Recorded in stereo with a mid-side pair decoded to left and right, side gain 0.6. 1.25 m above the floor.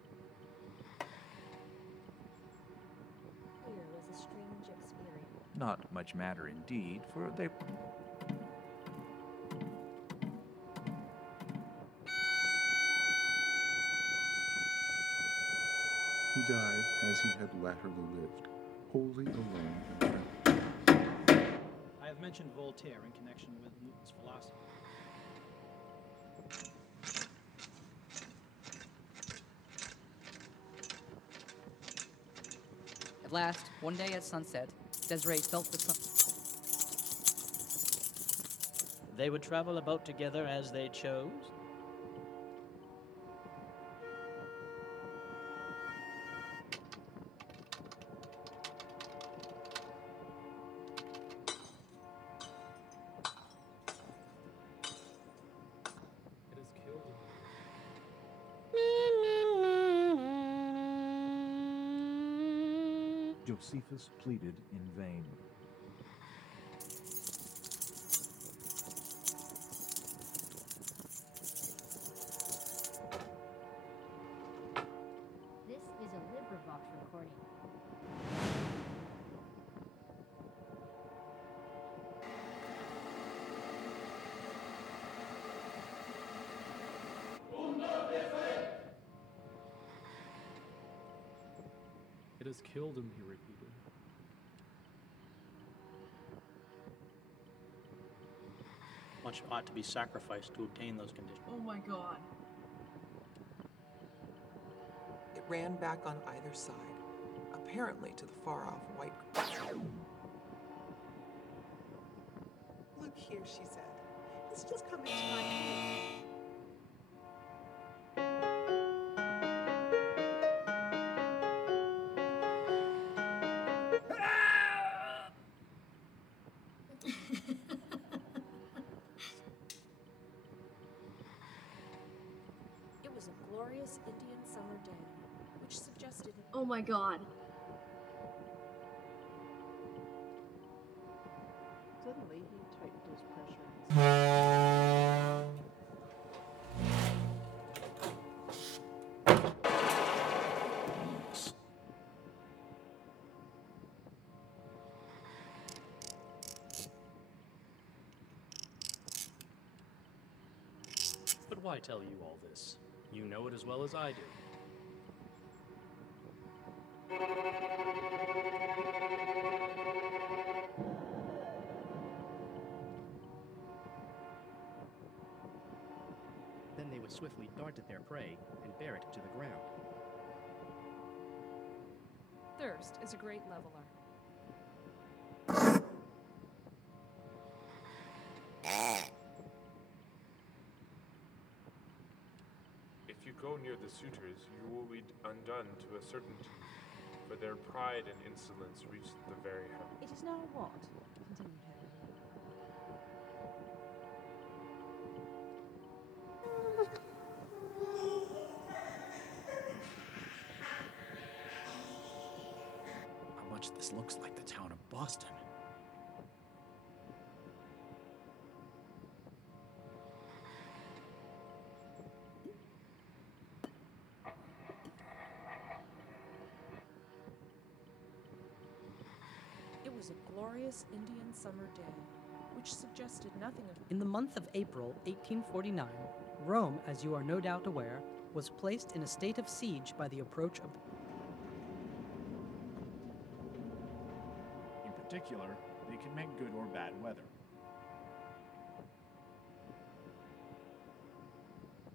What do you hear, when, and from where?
1.0 s chopping: 40° left, 2.0 m
3.6 s a woman speaking: 35° left, 4 m
5.5 s a man speaking: 10° left, 0.8 m
7.6 s a rattle: 45° left, 3.5 m
12.1 s a violin: 15° left, 1.2 m
16.4 s a man speaking: 60° right, 0.8 m
19.3 s hammering: 60° left, 4 m
22.0 s a man speaking: 40° left, 1.3 m
26.5 s a squeak: 40° right, 0.8 m
33.2 s a man speaking: 25° left, 0.7 m
34.9 s keys jangling: 55° left, 1.0 m
39.1 s a man speaking: 35° left, 0.8 m
44.0 s a flute: 60° left, 1.6 m
46.7 s typing on a keyboard: 60° right, 1.2 m
51.5 s hammering: 50° left, 3 m
56.5 s a man speaking: 40° left, 4.5 m
58.7 s singing: 30° right, 0.5 m
63.4 s a man speaking: 45° left, 0.6 m
66.8 s keys jangling: 5° right, 0.7 m
73.1 s a drawer: 30° right, 1.2 m
75.7 s a man speaking: 45° left, 1.1 m
78.0 s a whoosh: 10° left, 0.5 m
82.2 s boiling: 35° left, 3 m
87.5 s a shout: 60° left, 3 m
92.4 s a man speaking: straight ahead, 0.8 m
99.2 s a man speaking: 25° left, 1.6 m
101.5 s a woman speaking: 5° right, 1.5 m
105.3 s a woman speaking: 10° left, 1.4 m
109.3 s a whoosh: 10° right, 0.8 m
113.0 s a woman speaking: 40° left, 3 m
115.0 s a buzzer: 55° left, 2.5 m
118.2 s a piano: 65° left, 3 m
124.1 s a scream: 30° left, 1.9 m
126.9 s a giggle: 25° left, 2.5 m
129.7 s frying: 45° left, 4 m
133.0 s a woman speaking: 65° left, 2.5 m
136.5 s a woman speaking: 10° right, 0.5 m
142.0 s a woman speaking: 55° left, 3 m
143.9 s a door slam: 65° right, 0.7 m
149.6 s a drill: 45° left, 1.6 m
155.7 s cutlery clinking: 55° right, 1.2 m
161.5 s a man speaking: 70° left, 0.9 m
167.1 s a violin: 45° left, 3 m
170.8 s an explosion: 35° right, 0.6 m
176.8 s a man speaking: 10° right, 0.7 m
182.6 s a woman speaking: 15° left, 1.1 m
185.5 s writing: 5° left, 1.1 m
188.6 s a squeak: 35° right, 0.5 m
193.1 s a man speaking: 35° left, 2 m
200.0 s a woman speaking: 60° right, 0.6 m
206.4 s laughter: 65° left, 0.7 m
213.4 s a man speaking: 45° right, 0.9 m
222.4 s a pop: 50° left, 2 m
224.2 s writing: 25° left, 1.7 m
229.8 s a woman speaking: 45° right, 1.0 m
233.9 s a man speaking: 15° left, 0.7 m
240.9 s a sliding door: 60° left, 2 m
244.8 s a man speaking: straight ahead, 1.6 m